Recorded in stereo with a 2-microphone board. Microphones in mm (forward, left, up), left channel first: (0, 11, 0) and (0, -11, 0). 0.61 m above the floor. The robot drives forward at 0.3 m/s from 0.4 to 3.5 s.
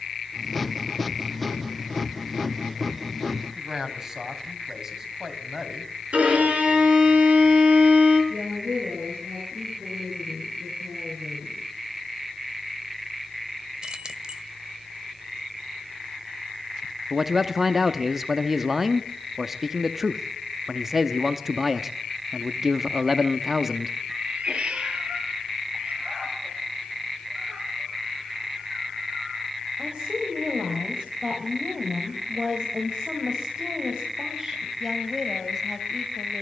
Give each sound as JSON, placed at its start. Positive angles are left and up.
{"t": 3.5, "sound": "a man speaking", "side_deg": -20, "distance_m": 3.5}
{"t": 6.1, "sound": "a violin", "side_deg": -85, "distance_m": 5.5}
{"t": 8.3, "sound": "a woman speaking", "side_deg": -85, "distance_m": 8.5}
{"t": 13.8, "sound": "keys jangling", "side_deg": -40, "distance_m": 1.7}
{"t": 17.1, "sound": "a man speaking", "side_deg": -10, "distance_m": 0.8}
{"t": 24.1, "sound": "a cat meowing", "side_deg": -65, "distance_m": 3.0}
{"t": 29.8, "sound": "a woman speaking", "side_deg": -50, "distance_m": 3.5}
{"t": 34.8, "sound": "a woman speaking", "side_deg": -5, "distance_m": 4.0}